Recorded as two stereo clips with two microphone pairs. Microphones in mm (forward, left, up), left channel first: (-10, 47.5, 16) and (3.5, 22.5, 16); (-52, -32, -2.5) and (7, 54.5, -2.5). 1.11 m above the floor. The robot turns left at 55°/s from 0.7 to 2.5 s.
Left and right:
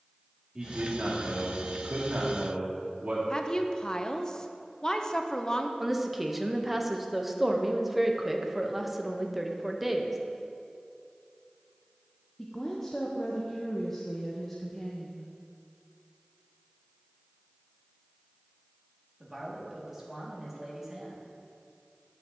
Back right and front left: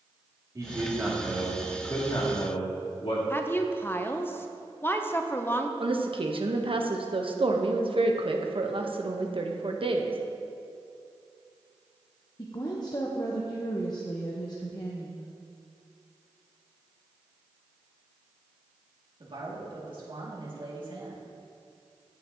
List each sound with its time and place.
0.6 s a man speaking: straight ahead, 2.5 m; by 3.2 s 95° right, 2.5 m
3.3 s a woman speaking: 175° left, 0.7 m
5.8 s a woman speaking: 30° left, 0.9 m
12.4 s a woman speaking: 170° right, 0.9 m
19.2 s a man speaking: 20° left, 2 m